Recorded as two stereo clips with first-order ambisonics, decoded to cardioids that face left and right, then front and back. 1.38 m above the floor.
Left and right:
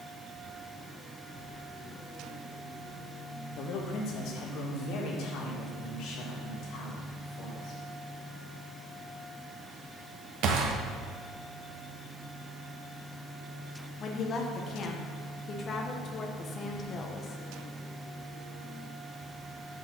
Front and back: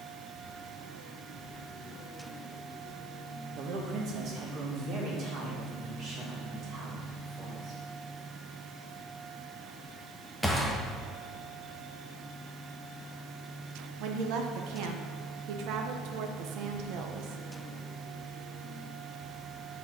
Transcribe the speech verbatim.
The little princess had grown very tired of being shut up in the tower of the forest. When he left the camp, he traveled toward the sand hills.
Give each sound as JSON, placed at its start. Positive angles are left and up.
{"t": 3.6, "sound": "a man speaking", "azimuth_deg": 135, "distance_m": 1.1}
{"t": 10.4, "sound": "a gunshot", "azimuth_deg": -95, "distance_m": 0.7}
{"t": 14.0, "sound": "a woman speaking", "azimuth_deg": 155, "distance_m": 0.7}